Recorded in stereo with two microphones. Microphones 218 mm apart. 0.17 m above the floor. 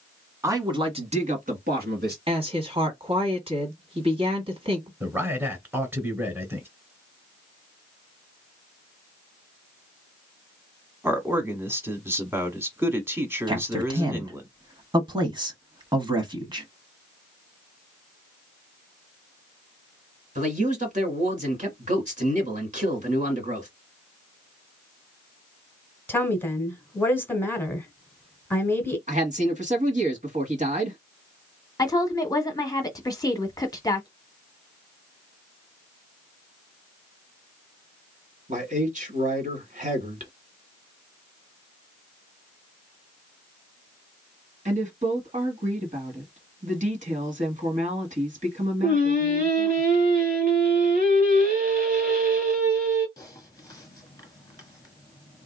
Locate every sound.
0.4 s a man speaking: 10° right (ahead or behind), 1.2 m; by 2.2 s 50° right (ahead or behind), 1.9 m
2.3 s a woman speaking: 25° right (ahead or behind), 1.4 m
5.0 s a man speaking: 10° right (ahead or behind), 1.3 m
11.0 s a man speaking: 10° right (ahead or behind), 1.1 m
13.5 s a man speaking: 20° right (ahead or behind), 1.0 m
20.4 s a man speaking: 35° right (ahead or behind), 1.8 m
26.1 s a woman speaking: 10° left (ahead or behind), 1.2 m
29.1 s a man speaking: 35° right (ahead or behind), 1.5 m
31.8 s a woman speaking: 15° left (ahead or behind), 1.3 m
38.5 s a man speaking: 35° right (ahead or behind), 1.6 m
44.6 s a woman speaking: 35° right (ahead or behind), 1.6 m
48.8 s singing: 45° right (ahead or behind), 1.7 m
53.2 s typing on a keyboard: 20° left (ahead or behind), 1.2 m